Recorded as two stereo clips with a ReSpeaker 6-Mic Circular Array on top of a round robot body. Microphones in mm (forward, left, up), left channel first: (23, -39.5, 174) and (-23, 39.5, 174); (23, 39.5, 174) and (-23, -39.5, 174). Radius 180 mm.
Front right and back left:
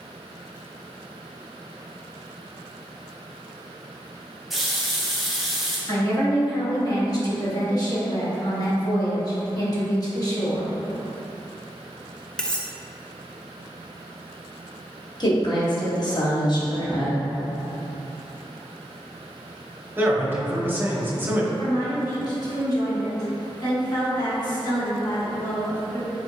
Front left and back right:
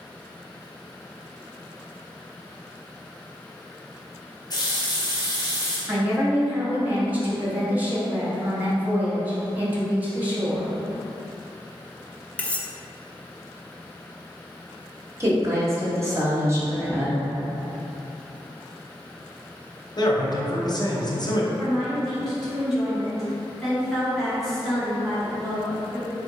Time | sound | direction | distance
4.5 | a running tap | 30° left | 1.1 m
5.9 | a woman speaking | 55° right | 1.4 m
12.4 | cutlery clinking | 5° left | 0.6 m
15.2 | a woman speaking | 70° right | 1.4 m
20.0 | a man speaking | 60° left | 1.0 m
21.6 | a woman speaking | 30° right | 1.9 m